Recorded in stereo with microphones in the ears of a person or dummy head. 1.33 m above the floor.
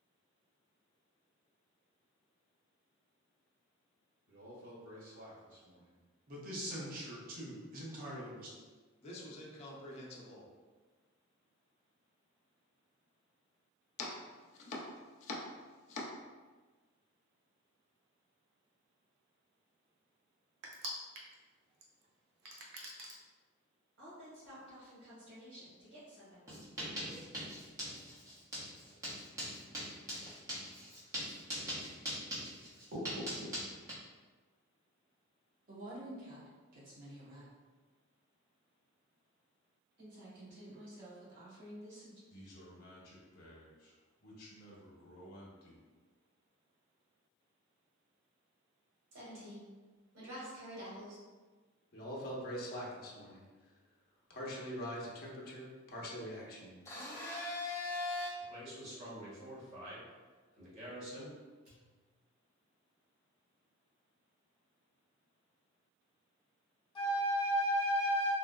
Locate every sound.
4.3 s a man speaking: 85° right, 1.9 m
6.3 s a man speaking: 55° right (ahead or behind), 0.9 m
9.0 s a man speaking: 35° left (ahead or behind), 0.8 m
14.0 s chopping: 45° left (ahead or behind), 0.5 m
20.6 s crushing: 60° right (ahead or behind), 0.5 m
24.0 s a woman speaking: 70° right (ahead or behind), 1.4 m
26.5 s writing: 20° right (ahead or behind), 0.9 m
32.9 s knocking: 60° right (ahead or behind), 1.4 m
35.7 s a woman speaking: 55° right (ahead or behind), 1.5 m
40.0 s a woman speaking: 65° right (ahead or behind), 1.7 m
42.3 s a man speaking: 55° left (ahead or behind), 0.8 m
49.1 s a woman speaking: 75° right (ahead or behind), 1.6 m
51.9 s a man speaking: 50° left (ahead or behind), 0.7 m
56.9 s a blender: 15° left (ahead or behind), 1.2 m
58.4 s a man speaking: 40° right (ahead or behind), 1.6 m
61.6 s a pop: 60° right (ahead or behind), 1.1 m
67.0 s a flute: 30° left (ahead or behind), 0.9 m